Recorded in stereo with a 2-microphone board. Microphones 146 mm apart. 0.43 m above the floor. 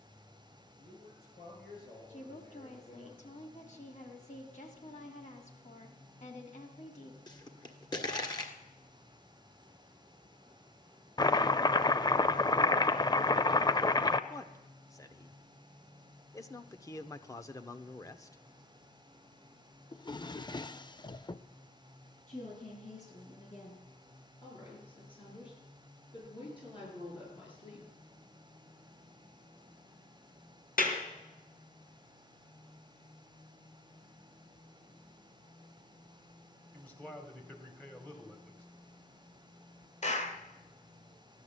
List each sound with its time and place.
0.8 s a man speaking: 75° left (ahead or behind), 10 m; by 3.1 s 80° left, 9 m
2.1 s a woman speaking: 55° left (ahead or behind), 2.5 m
7.3 s a pop: 30° left (ahead or behind), 1.6 m
11.2 s chopping: 25° left (ahead or behind), 0.5 m
14.3 s a man speaking: 20° left (ahead or behind), 0.8 m
19.9 s a drawer: 30° left (ahead or behind), 0.5 m
22.3 s a woman speaking: 55° left (ahead or behind), 7 m
24.4 s a woman speaking: 35° left (ahead or behind), 7.5 m
30.8 s a clap: 75° left (ahead or behind), 2.5 m
36.7 s a man speaking: 10° left (ahead or behind), 2.5 m
40.0 s a clap: 50° left (ahead or behind), 1.5 m